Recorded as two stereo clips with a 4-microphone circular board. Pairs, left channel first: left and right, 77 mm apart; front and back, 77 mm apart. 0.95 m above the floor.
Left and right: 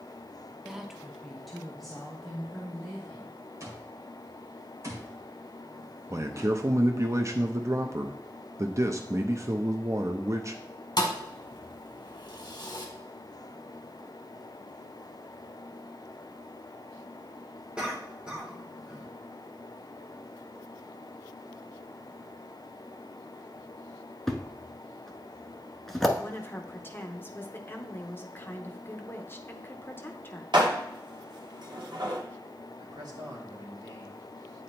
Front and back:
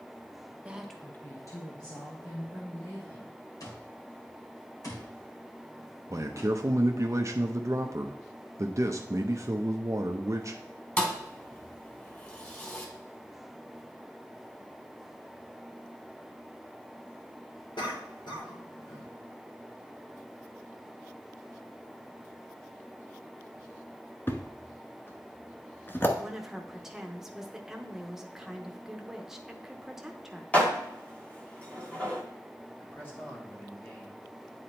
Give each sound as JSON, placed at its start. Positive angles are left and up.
{"t": 0.7, "sound": "a woman speaking", "azimuth_deg": -160, "distance_m": 0.7}
{"t": 3.6, "sound": "an alarm clock", "azimuth_deg": -40, "distance_m": 2.5}
{"t": 6.1, "sound": "a man speaking", "azimuth_deg": -135, "distance_m": 0.5}
{"t": 11.0, "sound": "a thud", "azimuth_deg": 65, "distance_m": 1.7}
{"t": 17.8, "sound": "a cough", "azimuth_deg": -10, "distance_m": 2.5}
{"t": 24.3, "sound": "a thud", "azimuth_deg": 5, "distance_m": 1.0}
{"t": 26.2, "sound": "a woman speaking", "azimuth_deg": 100, "distance_m": 0.8}
{"t": 30.5, "sound": "dishes clattering", "azimuth_deg": -75, "distance_m": 1.4}
{"t": 32.8, "sound": "a man speaking", "azimuth_deg": -65, "distance_m": 2.0}